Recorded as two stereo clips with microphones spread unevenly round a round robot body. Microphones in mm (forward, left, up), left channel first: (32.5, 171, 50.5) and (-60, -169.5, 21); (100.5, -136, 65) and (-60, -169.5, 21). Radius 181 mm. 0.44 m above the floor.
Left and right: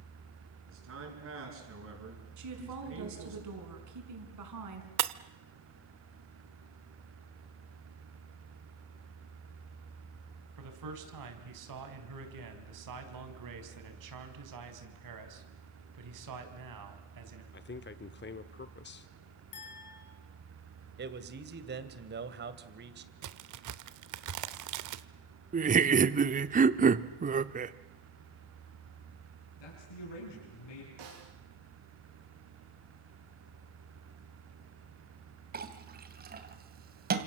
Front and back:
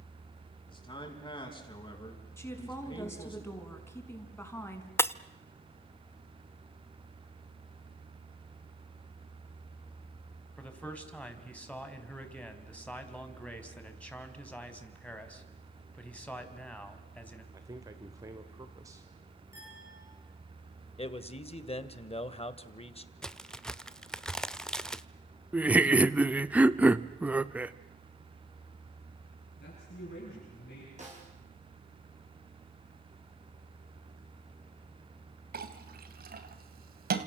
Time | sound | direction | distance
0.7 | a man speaking | 55° right | 5.5 m
2.4 | a woman speaking | 65° right | 6 m
5.0 | breaking glass | 75° right | 1.0 m
10.6 | a man speaking | 75° right | 4.5 m
17.5 | a man speaking | 135° left | 1.2 m
19.5 | a clink | 115° left | 7 m
21.0 | a man speaking | 50° right | 2.5 m
23.2 | a crack | 85° right | 1.1 m
25.5 | laughter | 130° right | 0.8 m
29.6 | a man speaking | 65° left | 6.5 m
31.0 | a snare drum | 125° right | 10 m
35.5 | a clink | 170° right | 2.5 m